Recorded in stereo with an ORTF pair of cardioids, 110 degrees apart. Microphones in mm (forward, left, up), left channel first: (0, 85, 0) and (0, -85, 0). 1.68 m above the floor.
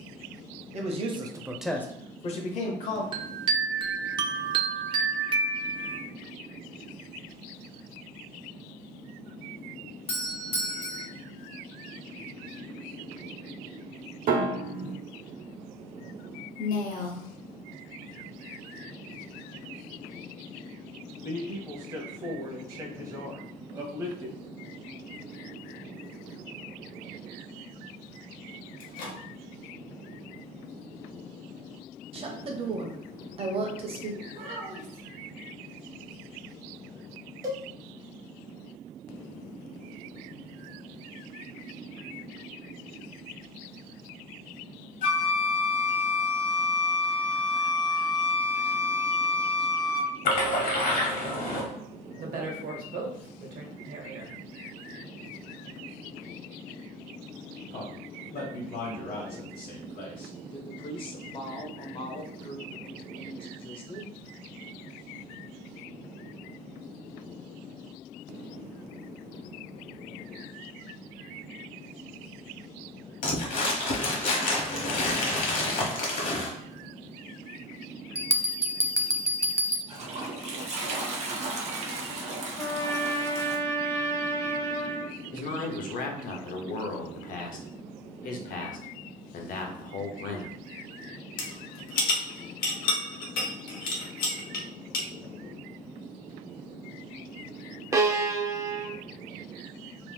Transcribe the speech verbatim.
It was useless to protest, for she became calm. Nail. Many people stepped forward and checked his arm, uplifted. Shut the door. I want to speak. The better for us both, returned the terrier. Oh, let me blind your eyes at the same place. Did the priests of Baal or Baal prove that these beings existed? His mind was wrapped up in a whirl of the past, his past, and that of the whole planet.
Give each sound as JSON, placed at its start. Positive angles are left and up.
{"t": 0.7, "sound": "a man speaking", "azimuth_deg": -45, "distance_m": 0.9}
{"t": 3.1, "sound": "a chime", "azimuth_deg": -30, "distance_m": 0.5}
{"t": 10.1, "sound": "a doorbell", "azimuth_deg": 40, "distance_m": 0.8}
{"t": 14.3, "sound": "a piano", "azimuth_deg": -65, "distance_m": 1.0}
{"t": 16.6, "sound": "a woman speaking", "azimuth_deg": 60, "distance_m": 1.0}
{"t": 21.2, "sound": "a man speaking", "azimuth_deg": -20, "distance_m": 0.7}
{"t": 28.8, "sound": "a microwave", "azimuth_deg": 60, "distance_m": 1.1}
{"t": 32.1, "sound": "a woman speaking", "azimuth_deg": -40, "distance_m": 0.8}
{"t": 34.3, "sound": "a child speaking", "azimuth_deg": -55, "distance_m": 1.3}
{"t": 37.4, "sound": "a cowbell", "azimuth_deg": -25, "distance_m": 0.8}
{"t": 45.0, "sound": "a flute", "azimuth_deg": 50, "distance_m": 1.0}
{"t": 50.2, "sound": "a splash", "azimuth_deg": 65, "distance_m": 1.2}
{"t": 52.2, "sound": "a woman speaking", "azimuth_deg": -65, "distance_m": 1.1}
{"t": 57.7, "sound": "a man speaking", "azimuth_deg": 65, "distance_m": 1.1}
{"t": 60.5, "sound": "a woman speaking", "azimuth_deg": 35, "distance_m": 0.7}
{"t": 73.2, "sound": "crumpling", "azimuth_deg": 55, "distance_m": 1.1}
{"t": 78.2, "sound": "a bell", "azimuth_deg": 20, "distance_m": 0.7}
{"t": 79.9, "sound": "a toilet flushing", "azimuth_deg": -45, "distance_m": 0.7}
{"t": 82.6, "sound": "a trumpet", "azimuth_deg": 20, "distance_m": 0.6}
{"t": 85.3, "sound": "a man speaking", "azimuth_deg": 65, "distance_m": 0.8}
{"t": 91.4, "sound": "a rattle", "azimuth_deg": 65, "distance_m": 0.9}
{"t": 97.9, "sound": "a violin", "azimuth_deg": -20, "distance_m": 0.5}